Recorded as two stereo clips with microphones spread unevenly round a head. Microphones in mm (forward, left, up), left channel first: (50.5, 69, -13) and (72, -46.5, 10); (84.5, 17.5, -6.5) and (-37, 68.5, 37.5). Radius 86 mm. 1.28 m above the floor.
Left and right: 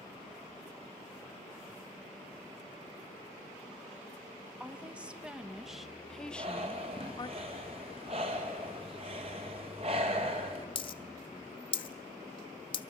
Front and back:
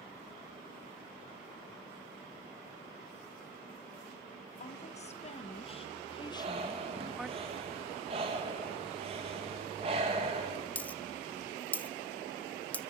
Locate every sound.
4.6 s a woman speaking: straight ahead, 2.5 m; by 7.3 s 65° left, 0.9 m
6.3 s breathing: 140° right, 1.9 m
10.8 s a dropped coin: 75° left, 1.0 m